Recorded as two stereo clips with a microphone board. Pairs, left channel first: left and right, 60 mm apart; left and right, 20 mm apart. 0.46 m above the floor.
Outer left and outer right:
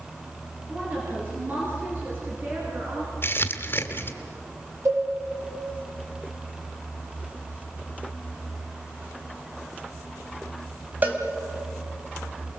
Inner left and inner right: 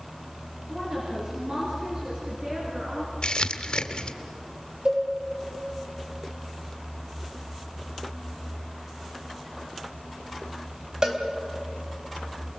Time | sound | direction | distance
0.7 | a woman speaking | 30° right (ahead or behind) | 7 m
3.2 | crumpling | 45° left (ahead or behind) | 1.5 m
4.8 | a cowbell | 70° right (ahead or behind) | 8.5 m
11.0 | a cowbell | 35° right (ahead or behind) | 3.5 m